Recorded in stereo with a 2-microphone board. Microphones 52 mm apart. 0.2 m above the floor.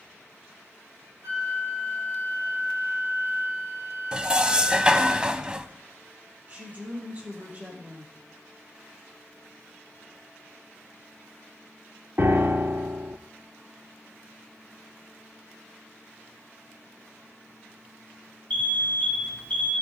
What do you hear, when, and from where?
1.2 s a flute: 75° right (ahead or behind), 5 m
4.1 s dishes clattering: 15° right (ahead or behind), 0.7 m
6.5 s a woman speaking: 30° right (ahead or behind), 5 m
12.2 s a piano: 45° right (ahead or behind), 0.8 m
18.5 s an alarm: 25° left (ahead or behind), 1.4 m